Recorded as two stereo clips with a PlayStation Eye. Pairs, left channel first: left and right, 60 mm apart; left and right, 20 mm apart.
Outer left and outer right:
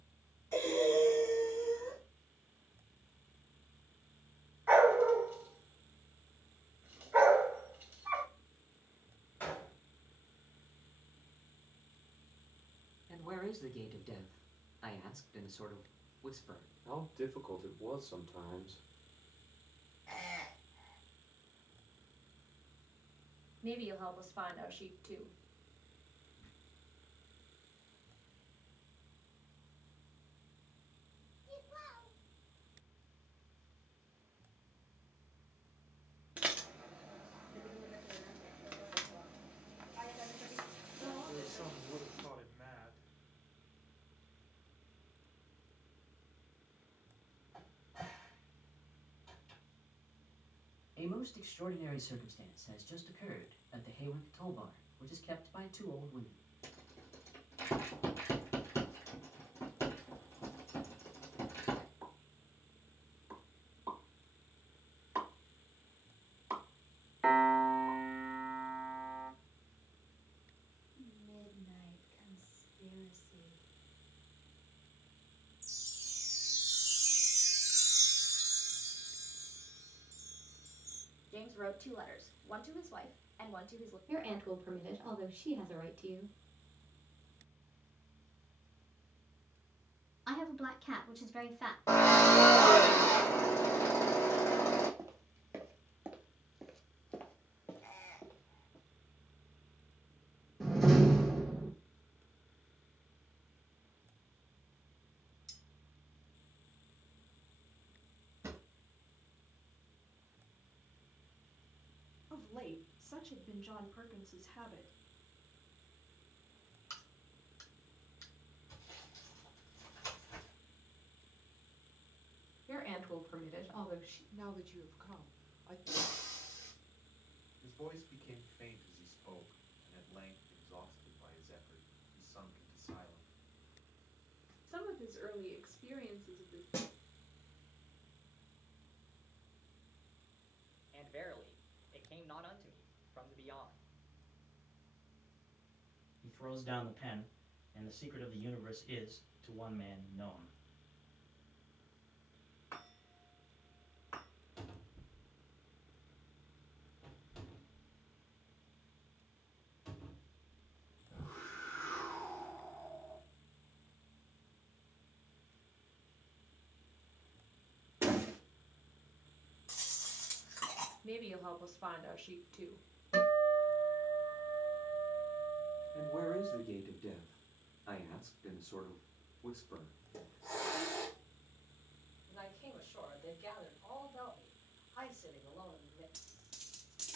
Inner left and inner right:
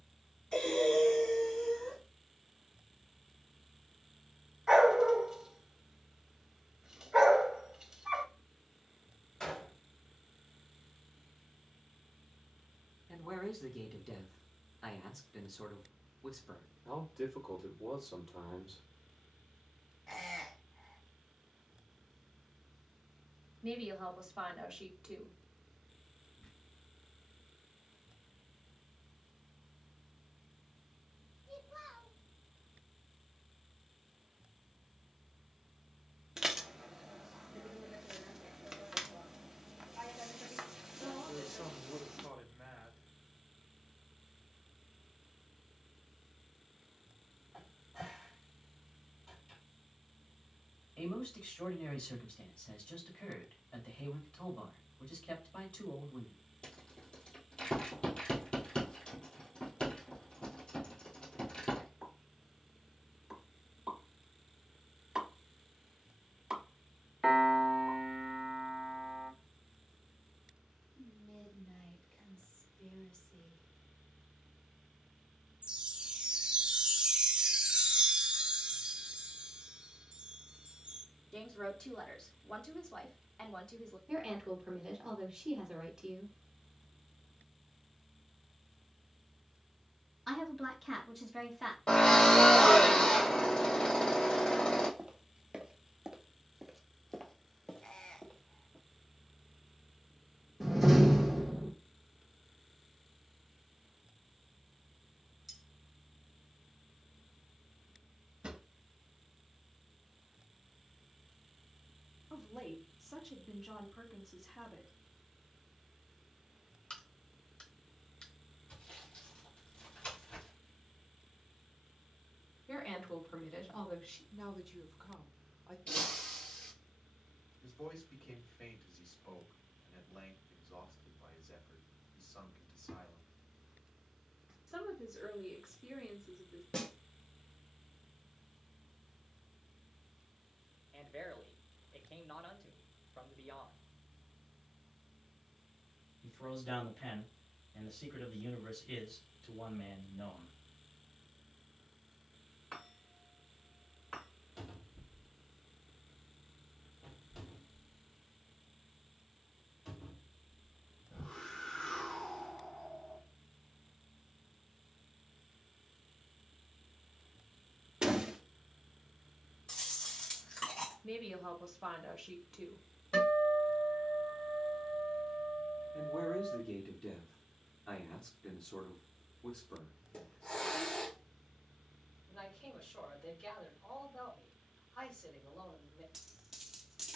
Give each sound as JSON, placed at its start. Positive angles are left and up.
{"t": 0.5, "sound": "breathing", "side_deg": 50, "distance_m": 2.0}
{"t": 4.7, "sound": "a dog barking", "side_deg": -35, "distance_m": 0.7}
{"t": 9.4, "sound": "a gunshot", "side_deg": 35, "distance_m": 1.9}
{"t": 13.1, "sound": "a man speaking", "side_deg": 10, "distance_m": 1.1}
{"t": 16.9, "sound": "a man speaking", "side_deg": -5, "distance_m": 1.3}
{"t": 20.1, "sound": "a squeak", "side_deg": 15, "distance_m": 1.3}
{"t": 23.6, "sound": "a woman speaking", "side_deg": -40, "distance_m": 1.2}
{"t": 26.4, "sound": "a squeak", "side_deg": 50, "distance_m": 0.9}
{"t": 31.5, "sound": "a child speaking", "side_deg": 15, "distance_m": 1.1}
{"t": 36.4, "sound": "dishes clattering", "side_deg": -25, "distance_m": 0.6}
{"t": 41.3, "sound": "a man speaking", "side_deg": 0, "distance_m": 0.7}
{"t": 47.5, "sound": "a cupboard door", "side_deg": 5, "distance_m": 1.8}
{"t": 51.0, "sound": "a man speaking", "side_deg": 70, "distance_m": 2.5}
{"t": 56.6, "sound": "a rattle", "side_deg": 60, "distance_m": 2.5}
{"t": 62.0, "sound": "a pop", "side_deg": -50, "distance_m": 1.2}
{"t": 67.2, "sound": "a piano", "side_deg": 0, "distance_m": 0.8}
{"t": 71.0, "sound": "whispering", "side_deg": 50, "distance_m": 2.0}
{"t": 75.6, "sound": "a chime", "side_deg": -65, "distance_m": 0.6}
{"t": 81.3, "sound": "a woman speaking", "side_deg": 35, "distance_m": 1.3}
{"t": 84.1, "sound": "a woman speaking", "side_deg": -30, "distance_m": 1.7}
{"t": 90.3, "sound": "a woman speaking", "side_deg": 0, "distance_m": 1.0}
{"t": 91.9, "sound": "a drill", "side_deg": 55, "distance_m": 2.5}
{"t": 95.0, "sound": "footsteps", "side_deg": -65, "distance_m": 1.0}
{"t": 97.8, "sound": "a squeak", "side_deg": 45, "distance_m": 0.5}
{"t": 100.6, "sound": "a door slam", "side_deg": 5, "distance_m": 1.2}
{"t": 105.5, "sound": "cutlery clinking", "side_deg": 5, "distance_m": 1.4}
{"t": 108.4, "sound": "a drawer", "side_deg": -50, "distance_m": 0.5}
{"t": 112.3, "sound": "a woman speaking", "side_deg": 5, "distance_m": 1.2}
{"t": 116.9, "sound": "a crack", "side_deg": 60, "distance_m": 1.1}
{"t": 118.7, "sound": "sawing", "side_deg": 75, "distance_m": 2.0}
{"t": 122.7, "sound": "a woman speaking", "side_deg": 50, "distance_m": 1.8}
{"t": 124.3, "sound": "a woman speaking", "side_deg": -10, "distance_m": 0.7}
{"t": 125.9, "sound": "breaking glass", "side_deg": 85, "distance_m": 3.0}
{"t": 127.6, "sound": "a man speaking", "side_deg": 50, "distance_m": 2.0}
{"t": 132.9, "sound": "a thud", "side_deg": -20, "distance_m": 1.0}
{"t": 134.7, "sound": "a woman speaking", "side_deg": -25, "distance_m": 1.3}
{"t": 136.7, "sound": "a snare drum", "side_deg": 50, "distance_m": 1.0}
{"t": 140.9, "sound": "a man speaking", "side_deg": 15, "distance_m": 0.7}
{"t": 146.2, "sound": "a man speaking", "side_deg": 20, "distance_m": 2.0}
{"t": 152.7, "sound": "a chime", "side_deg": 50, "distance_m": 2.5}
{"t": 154.6, "sound": "a cupboard door", "side_deg": 5, "distance_m": 1.4}
{"t": 161.1, "sound": "a whoosh", "side_deg": 60, "distance_m": 2.5}
{"t": 168.0, "sound": "a door slam", "side_deg": -45, "distance_m": 0.7}
{"t": 169.7, "sound": "chewing", "side_deg": 55, "distance_m": 1.6}
{"t": 171.0, "sound": "a woman speaking", "side_deg": -10, "distance_m": 0.7}
{"t": 173.1, "sound": "a guitar", "side_deg": 70, "distance_m": 2.5}
{"t": 175.9, "sound": "a man speaking", "side_deg": 45, "distance_m": 0.9}
{"t": 180.1, "sound": "a hiss", "side_deg": 60, "distance_m": 1.6}
{"t": 182.3, "sound": "a man speaking", "side_deg": 60, "distance_m": 2.0}
{"t": 186.1, "sound": "a dropped coin", "side_deg": -15, "distance_m": 1.3}